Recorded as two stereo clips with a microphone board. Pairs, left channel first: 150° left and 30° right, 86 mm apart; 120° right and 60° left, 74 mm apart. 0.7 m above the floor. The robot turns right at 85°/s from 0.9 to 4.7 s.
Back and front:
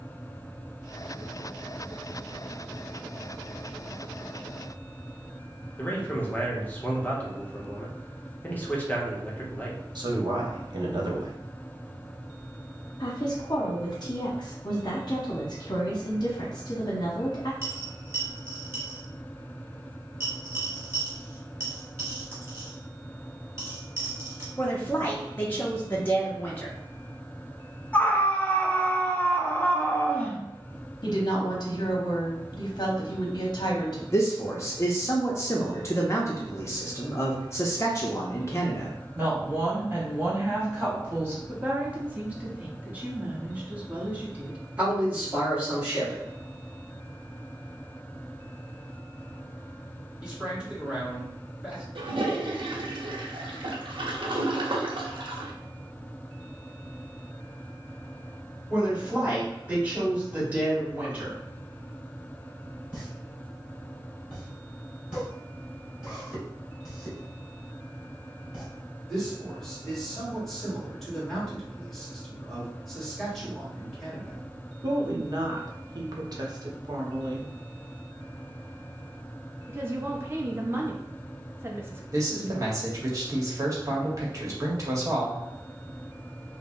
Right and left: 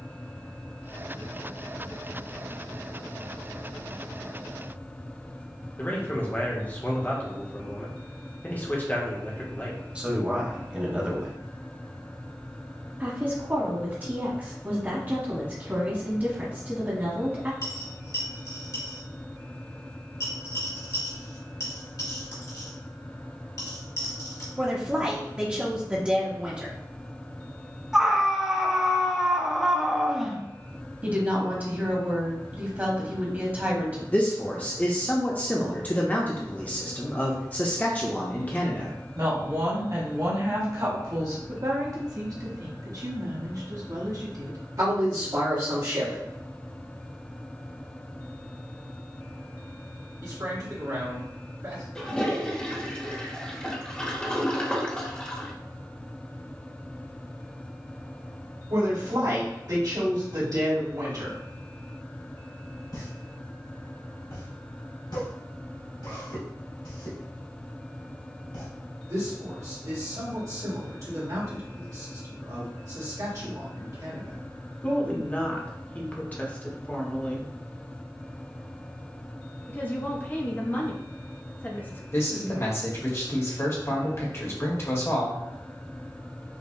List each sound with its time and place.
5.8 s a man speaking: 160° right, 0.8 m
9.9 s a man speaking: 10° right, 1.0 m
13.0 s a woman speaking: 125° left, 0.9 m
17.6 s a dropped coin: 90° right, 1.7 m
24.6 s a woman speaking: 120° left, 0.6 m
27.9 s a scream: 130° left, 0.5 m
31.0 s a woman speaking: 125° left, 0.9 m
34.1 s a man speaking: 175° right, 0.6 m
39.1 s a woman speaking: 35° left, 1.7 m
41.5 s a woman speaking: 40° left, 1.1 m
44.8 s a man speaking: 40° left, 1.5 m
50.2 s a man speaking: 45° left, 1.6 m
52.0 s a toilet flushing: 45° right, 0.7 m
58.7 s a woman speaking: 40° left, 2 m
62.9 s a pop: 110° right, 2.0 m
69.1 s a man speaking: 65° left, 1.7 m
74.8 s a woman speaking: 55° right, 0.9 m
79.7 s a woman speaking: 70° right, 0.6 m
82.1 s a man speaking: 75° right, 1.1 m